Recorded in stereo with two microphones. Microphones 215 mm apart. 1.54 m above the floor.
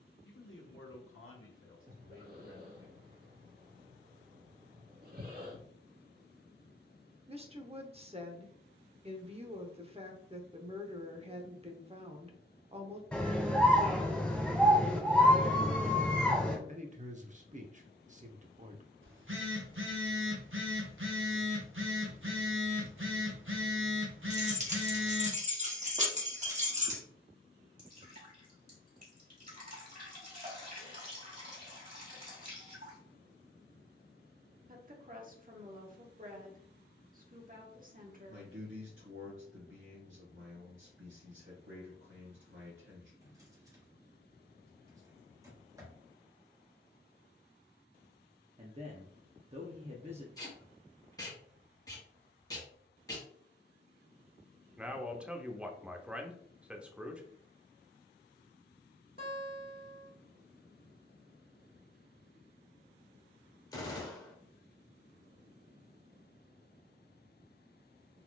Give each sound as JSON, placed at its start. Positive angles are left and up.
{"t": 0.2, "sound": "a man speaking", "side_deg": 60, "distance_m": 1.0}
{"t": 1.9, "sound": "breathing", "side_deg": -45, "distance_m": 1.3}
{"t": 7.3, "sound": "a woman speaking", "side_deg": -30, "distance_m": 0.7}
{"t": 13.1, "sound": "a scream", "side_deg": 5, "distance_m": 1.0}
{"t": 16.7, "sound": "a man speaking", "side_deg": -35, "distance_m": 0.6}
{"t": 19.0, "sound": "a phone buzzing", "side_deg": -70, "distance_m": 0.9}
{"t": 24.3, "sound": "keys jangling", "side_deg": -35, "distance_m": 1.1}
{"t": 27.8, "sound": "dripping", "side_deg": -40, "distance_m": 2.0}
{"t": 34.7, "sound": "a woman speaking", "side_deg": -40, "distance_m": 1.0}
{"t": 38.3, "sound": "a man speaking", "side_deg": -65, "distance_m": 1.2}
{"t": 43.2, "sound": "a drawer", "side_deg": -15, "distance_m": 1.2}
{"t": 48.6, "sound": "a man speaking", "side_deg": -30, "distance_m": 0.6}
{"t": 50.4, "sound": "tape being pulled", "side_deg": 15, "distance_m": 1.2}
{"t": 54.8, "sound": "a man speaking", "side_deg": -5, "distance_m": 0.6}
{"t": 59.2, "sound": "a guitar", "side_deg": 50, "distance_m": 1.7}
{"t": 63.7, "sound": "a gunshot", "side_deg": 20, "distance_m": 1.0}